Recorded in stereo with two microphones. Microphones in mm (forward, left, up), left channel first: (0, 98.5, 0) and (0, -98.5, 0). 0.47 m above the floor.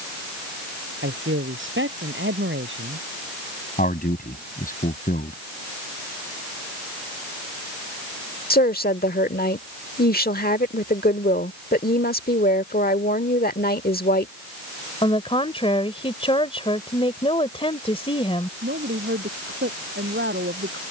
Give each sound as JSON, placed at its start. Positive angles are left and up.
{"t": 1.0, "sound": "a man speaking", "side_deg": -75}
{"t": 3.8, "sound": "a man speaking", "side_deg": 45}
{"t": 8.5, "sound": "a woman speaking", "side_deg": 50}
{"t": 15.0, "sound": "a woman speaking", "side_deg": 30}
{"t": 18.6, "sound": "a woman speaking", "side_deg": -65}